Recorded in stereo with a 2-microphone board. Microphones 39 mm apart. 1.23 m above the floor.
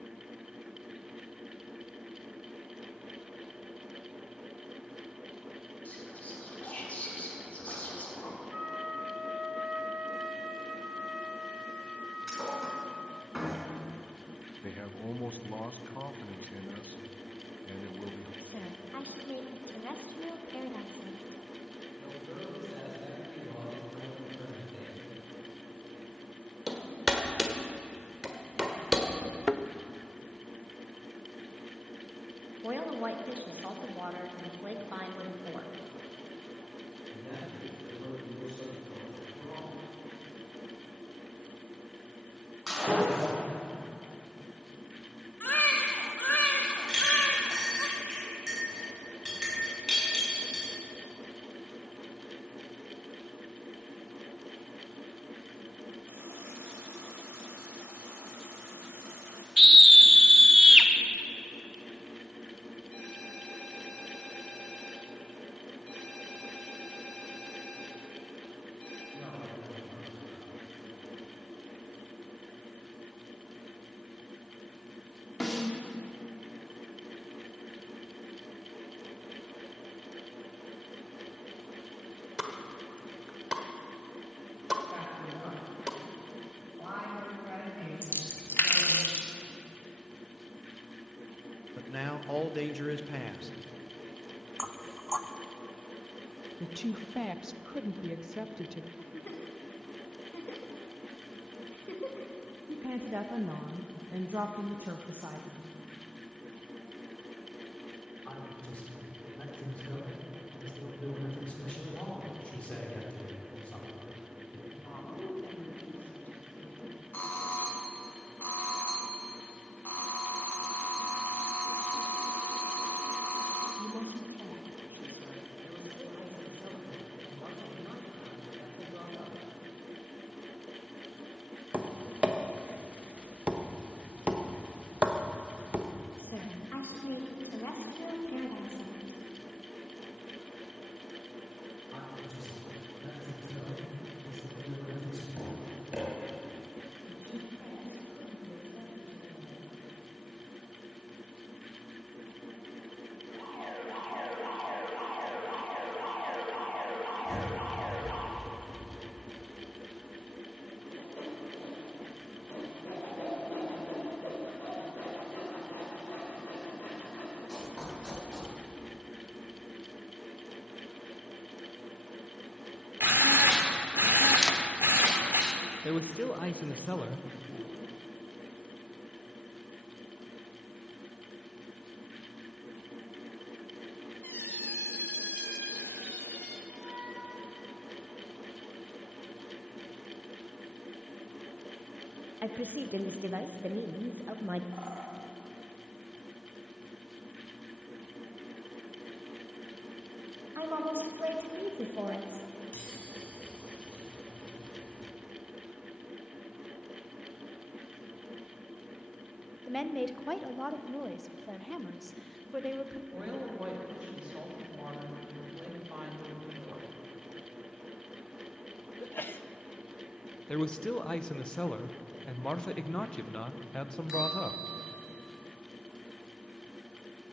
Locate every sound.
5.8 s whispering: 40° left (ahead or behind), 3 m
8.5 s a flute: 15° right (ahead or behind), 3.5 m
12.3 s a thud: 5° right (ahead or behind), 3.5 m
14.6 s a man speaking: 35° left (ahead or behind), 0.6 m
18.4 s a woman speaking: 35° left (ahead or behind), 1.0 m
22.0 s a man speaking: 15° right (ahead or behind), 5 m
26.7 s hammering: 15° right (ahead or behind), 1.4 m
29.5 s a thud: 20° left (ahead or behind), 0.5 m
32.6 s a woman speaking: 35° right (ahead or behind), 1.4 m
37.1 s a man speaking: 10° right (ahead or behind), 4.5 m
42.7 s breaking glass: 5° left (ahead or behind), 7.5 m
45.4 s a baby crying: 50° left (ahead or behind), 2 m
46.9 s a clink: 10° right (ahead or behind), 6.5 m
56.1 s a running tap: 80° right, 3.5 m
59.6 s a scream: 20° right (ahead or behind), 1.6 m
62.9 s a ringtone: 25° left (ahead or behind), 7 m
69.1 s a man speaking: 20° left (ahead or behind), 6.5 m
75.4 s a snare drum: 20° left (ahead or behind), 2 m
82.4 s a pop: 20° right (ahead or behind), 1.2 m
84.9 s a man speaking: 5° left (ahead or behind), 6 m
88.0 s a splash: 70° left (ahead or behind), 1.1 m
91.8 s a man speaking: 5° left (ahead or behind), 0.7 m
94.6 s knocking: 5° right (ahead or behind), 0.6 m
96.6 s a woman speaking: 20° right (ahead or behind), 0.6 m
99.0 s a giggle: 45° left (ahead or behind), 1.4 m
102.7 s a woman speaking: 65° right (ahead or behind), 0.8 m
108.2 s a man speaking: 35° left (ahead or behind), 3 m
114.7 s a woman speaking: 55° left (ahead or behind), 2.5 m
117.1 s a doorbell: 50° left (ahead or behind), 2 m
123.8 s a woman speaking: 50° right (ahead or behind), 1.5 m
125.6 s a man speaking: 80° right, 3 m
131.7 s tapping: 30° right (ahead or behind), 1.0 m
136.2 s a woman speaking: 70° left (ahead or behind), 2 m
141.9 s a man speaking: centre (ahead or behind), 2.5 m
145.4 s tapping: 30° right (ahead or behind), 6 m
147.1 s a woman speaking: 80° left, 5.5 m
153.3 s an alarm: 85° left, 4.5 m
157.2 s a bird: 10° right (ahead or behind), 7 m
160.9 s sawing: 50° left (ahead or behind), 4 m
167.5 s running footsteps: centre (ahead or behind), 7.5 m; by 168.5 s 5° left (ahead or behind), 7.5 m
173.0 s a drill: 70° right (ahead or behind), 2.5 m
174.4 s a camera shutter: 5° left (ahead or behind), 0.9 m
175.8 s a man speaking: 30° left (ahead or behind), 0.7 m
177.4 s a whoosh: 40° left (ahead or behind), 6.5 m
184.2 s a squeak: 75° left (ahead or behind), 1.4 m
186.7 s a squeak: 40° right (ahead or behind), 4.5 m
192.4 s a woman speaking: 50° right (ahead or behind), 0.8 m
194.7 s a bird: 85° right, 2 m
200.6 s a woman speaking: 80° right, 1.5 m
202.7 s a chime: 40° left (ahead or behind), 2.5 m
209.7 s a woman speaking: centre (ahead or behind), 0.7 m
213.1 s a woman speaking: 25° right (ahead or behind), 3 m
219.0 s a sneeze: 60° left (ahead or behind), 0.6 m
220.5 s a man speaking: 20° left (ahead or behind), 0.7 m
224.1 s a bell: 15° right (ahead or behind), 3 m